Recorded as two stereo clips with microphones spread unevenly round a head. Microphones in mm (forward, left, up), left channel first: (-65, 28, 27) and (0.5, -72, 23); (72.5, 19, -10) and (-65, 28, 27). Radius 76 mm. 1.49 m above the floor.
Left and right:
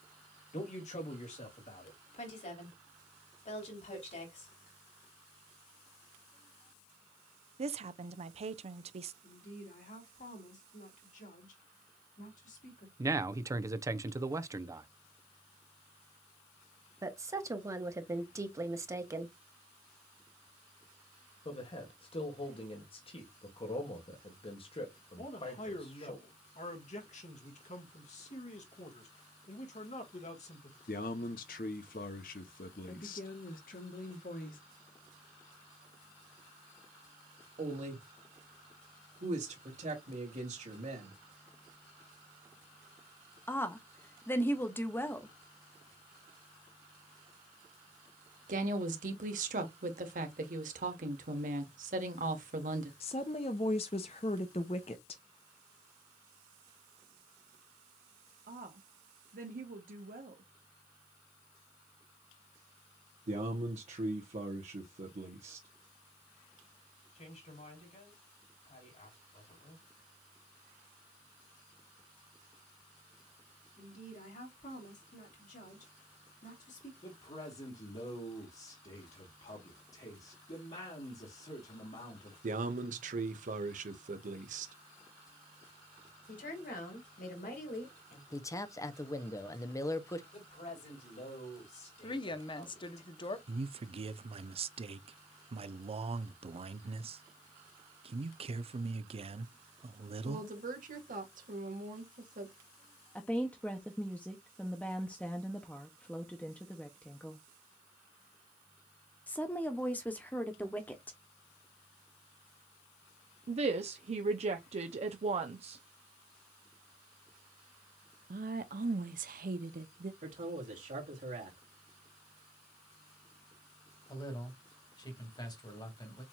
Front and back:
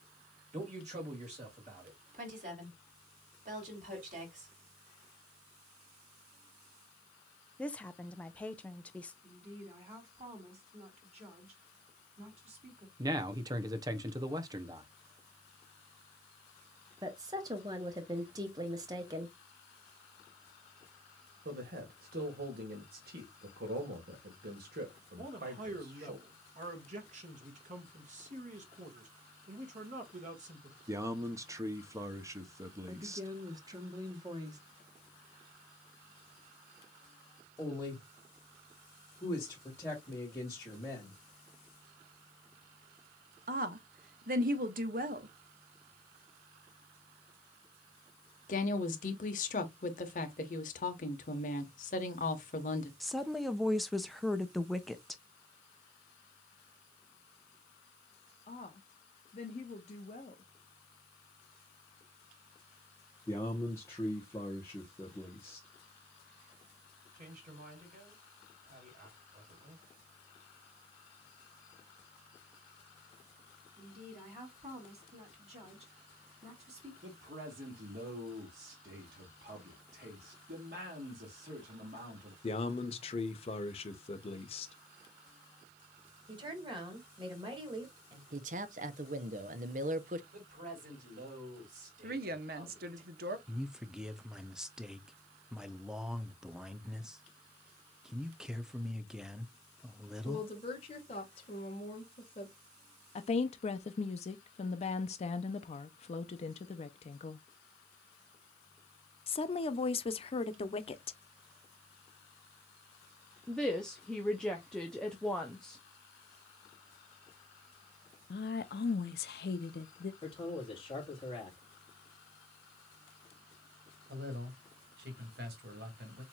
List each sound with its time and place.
0.5 s a man speaking: 140° left, 2.5 m
2.1 s a woman speaking: 145° left, 3.5 m
7.6 s a woman speaking: 90° right, 0.6 m
9.2 s a woman speaking: 135° left, 3.5 m
13.0 s a man speaking: 120° right, 0.6 m
17.0 s a woman speaking: 120° right, 1.0 m
21.4 s a man speaking: 165° left, 1.5 m
25.2 s a man speaking: 145° left, 1.9 m
30.9 s a man speaking: 110° left, 0.8 m
32.9 s a woman speaking: 115° left, 1.3 m
37.6 s a woman speaking: 80° right, 2.5 m
43.5 s a woman speaking: 165° right, 1.0 m
48.5 s a woman speaking: 35° right, 1.3 m
53.0 s a woman speaking: 100° left, 0.5 m
58.5 s a woman speaking: 55° right, 0.8 m
63.3 s a man speaking: 80° right, 1.0 m
67.2 s a woman speaking: 150° left, 4 m
73.8 s a woman speaking: 135° left, 3.5 m
77.0 s a man speaking: 155° left, 2 m
82.4 s a man speaking: 50° right, 1.0 m
86.3 s a woman speaking: 120° left, 2.5 m
88.3 s a man speaking: 175° right, 0.7 m
90.3 s a man speaking: 145° left, 3.5 m
92.0 s a woman speaking: 170° left, 0.8 m
93.5 s a man speaking: 95° right, 0.5 m
100.2 s a woman speaking: 55° right, 1.8 m
103.2 s a woman speaking: 45° left, 0.5 m
109.3 s a woman speaking: 45° left, 0.8 m
113.5 s a woman speaking: 90° right, 0.6 m
118.3 s a woman speaking: 30° right, 0.6 m
120.2 s a man speaking: 65° right, 2.5 m
124.1 s a man speaking: straight behind, 2.0 m